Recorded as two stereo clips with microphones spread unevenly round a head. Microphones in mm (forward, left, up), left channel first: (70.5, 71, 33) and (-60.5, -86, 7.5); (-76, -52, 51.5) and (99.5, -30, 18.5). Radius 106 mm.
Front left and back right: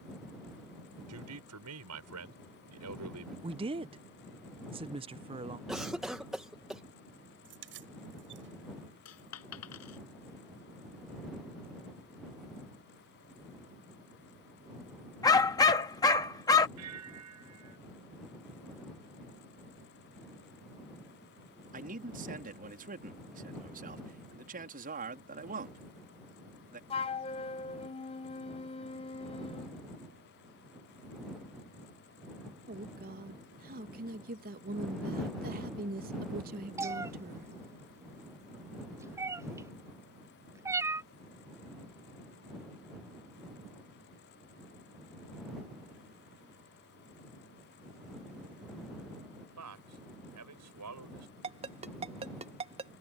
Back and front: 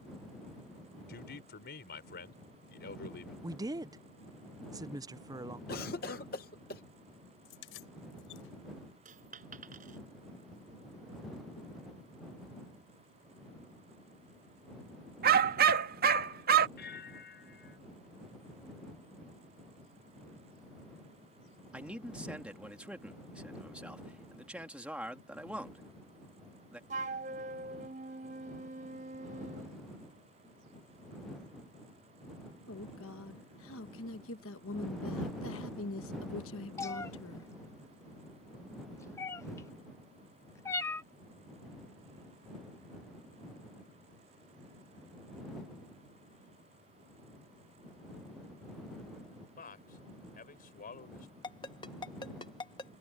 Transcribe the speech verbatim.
Too deep for me, my friend. The elderly... We did, said Mister Furlong. I needn't send it when it's written, he said to himself, and the chances are that I won't. That oh, God, how can I give that woman back the happiness of which I have robbed her?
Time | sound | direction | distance
1.1 | a man speaking | 145° right | ?
3.4 | a woman speaking | 65° right | ?
5.7 | a cough | 140° left | ?
7.5 | keys jangling | 165° right | ?
9.1 | a dropped coin | 65° left | ?
15.2 | a dog barking | 5° left | ?
16.8 | a bell | 145° right | ?
21.7 | a man speaking | 80° right | ?
26.9 | a flute | 50° left | ?
32.7 | a woman speaking | straight behind | ?
36.8 | a cat meowing | 155° left | ?
49.6 | a man speaking | 135° right | ?
51.4 | a ringtone | straight behind | ?